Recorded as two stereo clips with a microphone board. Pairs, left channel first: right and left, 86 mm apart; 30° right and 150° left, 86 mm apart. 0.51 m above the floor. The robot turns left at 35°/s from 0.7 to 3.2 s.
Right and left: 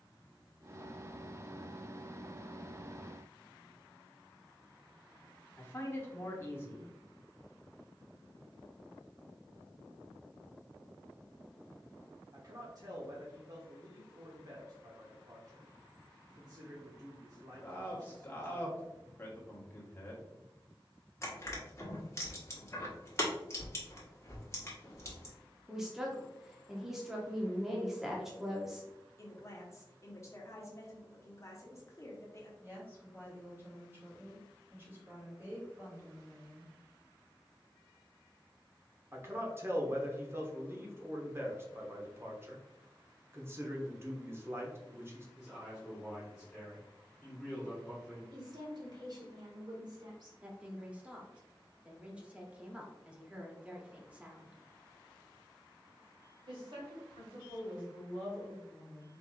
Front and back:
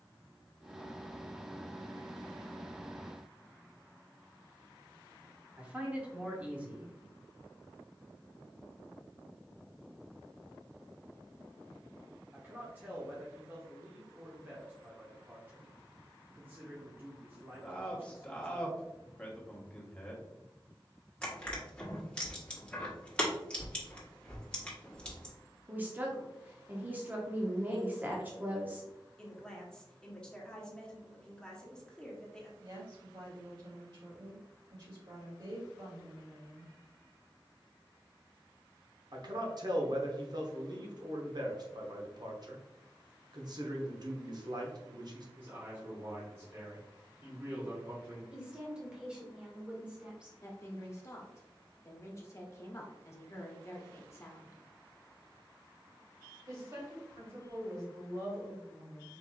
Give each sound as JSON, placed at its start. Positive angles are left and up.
{"t": 5.6, "sound": "a man speaking", "azimuth_deg": -140, "distance_m": 1.1}
{"t": 12.3, "sound": "a man speaking", "azimuth_deg": 90, "distance_m": 1.0}
{"t": 17.6, "sound": "a man speaking", "azimuth_deg": -85, "distance_m": 1.2}
{"t": 21.2, "sound": "crushing", "azimuth_deg": -95, "distance_m": 1.3}
{"t": 25.7, "sound": "a woman speaking", "azimuth_deg": 165, "distance_m": 0.8}
{"t": 29.2, "sound": "a woman speaking", "azimuth_deg": -100, "distance_m": 1.2}
{"t": 32.6, "sound": "a woman speaking", "azimuth_deg": 150, "distance_m": 2.0}
{"t": 39.1, "sound": "a man speaking", "azimuth_deg": 145, "distance_m": 1.0}
{"t": 45.4, "sound": "a man speaking", "azimuth_deg": 180, "distance_m": 1.5}
{"t": 48.3, "sound": "a woman speaking", "azimuth_deg": 75, "distance_m": 1.6}
{"t": 50.4, "sound": "a woman speaking", "azimuth_deg": 20, "distance_m": 1.1}
{"t": 56.5, "sound": "a woman speaking", "azimuth_deg": 100, "distance_m": 2.0}